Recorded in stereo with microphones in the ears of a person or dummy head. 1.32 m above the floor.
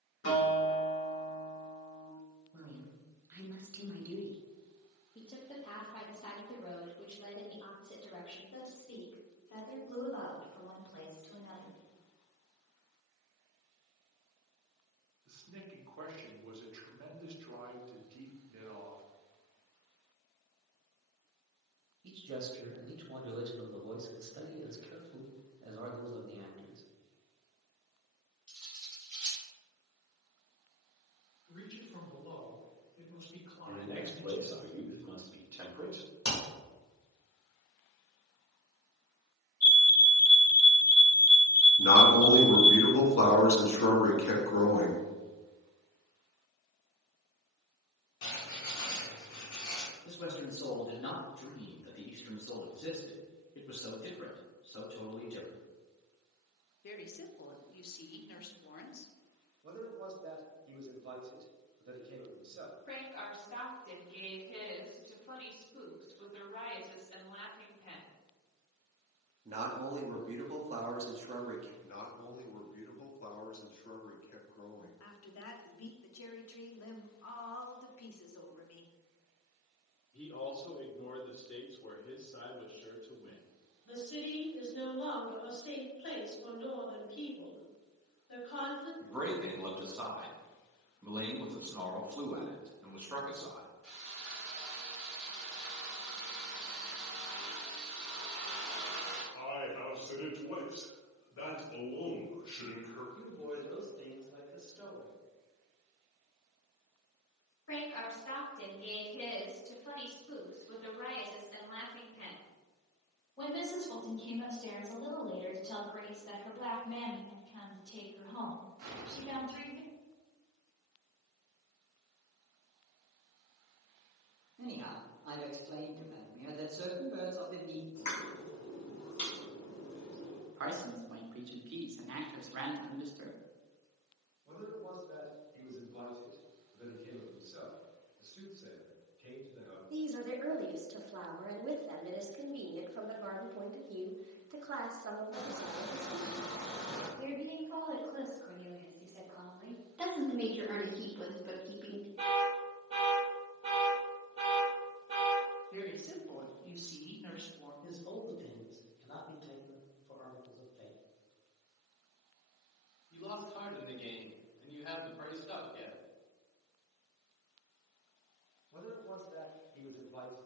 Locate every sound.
0.2 s a guitar: 75° left (ahead or behind), 1.5 m
2.5 s a woman speaking: 15° right (ahead or behind), 0.5 m
5.2 s a woman speaking: 20° left (ahead or behind), 0.7 m
8.5 s a woman speaking: 85° left, 1.5 m
15.2 s a man speaking: 70° right (ahead or behind), 0.7 m
22.0 s a man speaking: 45° right (ahead or behind), 0.6 m
28.5 s cutlery clinking: 10° left (ahead or behind), 0.9 m
31.5 s a man speaking: 60° left (ahead or behind), 1.8 m
33.6 s a man speaking: 15° right (ahead or behind), 0.8 m
36.2 s hammering: 80° left, 1.2 m
39.6 s a fire alarm: 20° left (ahead or behind), 1.4 m
41.8 s a man speaking: 65° left (ahead or behind), 1.3 m
48.2 s writing: 85° left, 0.9 m
50.0 s a man speaking: 60° left (ahead or behind), 0.8 m
56.8 s a woman speaking: 60° left (ahead or behind), 0.5 m
59.6 s a man speaking: 50° right (ahead or behind), 0.6 m
62.9 s a woman speaking: 35° left (ahead or behind), 1.4 m
69.5 s a man speaking: 30° right (ahead or behind), 0.5 m
71.8 s a man speaking: 50° left (ahead or behind), 0.9 m
75.0 s a woman speaking: 80° left, 0.6 m
80.1 s a man speaking: 35° left (ahead or behind), 1.4 m
83.8 s a woman speaking: 75° left (ahead or behind), 1.6 m
89.0 s a man speaking: 10° right (ahead or behind), 0.7 m
93.8 s sawing: 10° left (ahead or behind), 1.4 m
99.3 s a man speaking: 75° left (ahead or behind), 1.2 m
103.1 s a woman speaking: centre (ahead or behind), 1.5 m
107.7 s a woman speaking: 80° left, 1.6 m
113.4 s a woman speaking: 20° left (ahead or behind), 1.7 m
118.8 s an explosion: 50° right (ahead or behind), 0.6 m
124.6 s a man speaking: 70° right (ahead or behind), 0.7 m
128.0 s a pop: 75° left (ahead or behind), 1.3 m
130.6 s a man speaking: 75° right (ahead or behind), 0.7 m
134.4 s a man speaking: 10° right (ahead or behind), 1.7 m
139.9 s a woman speaking: 80° right, 0.6 m
145.3 s a squeak: 55° left (ahead or behind), 1.7 m
147.2 s a woman speaking: 20° right (ahead or behind), 1.8 m
150.0 s a woman speaking: 10° right (ahead or behind), 0.6 m
152.2 s an alarm: 35° right (ahead or behind), 0.8 m
155.7 s a woman speaking: 10° left (ahead or behind), 0.7 m
157.8 s a man speaking: 35° left (ahead or behind), 1.0 m
163.1 s a man speaking: 75° left (ahead or behind), 1.5 m
168.7 s a man speaking: 30° left (ahead or behind), 0.7 m